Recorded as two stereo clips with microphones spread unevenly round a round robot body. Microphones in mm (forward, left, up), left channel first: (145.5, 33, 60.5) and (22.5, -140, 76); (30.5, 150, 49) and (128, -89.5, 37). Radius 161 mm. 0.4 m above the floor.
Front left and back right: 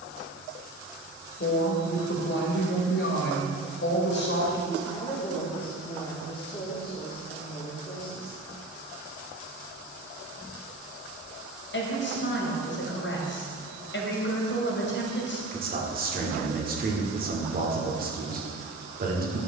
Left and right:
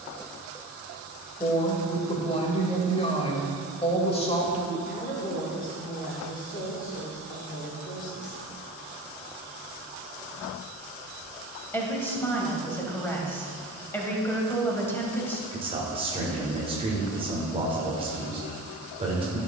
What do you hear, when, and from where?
1.4 s a woman speaking: 45° left, 1.9 m
4.8 s a woman speaking: 85° left, 1.4 m
11.7 s a woman speaking: 30° left, 2.0 m
15.5 s a man speaking: 120° right, 1.7 m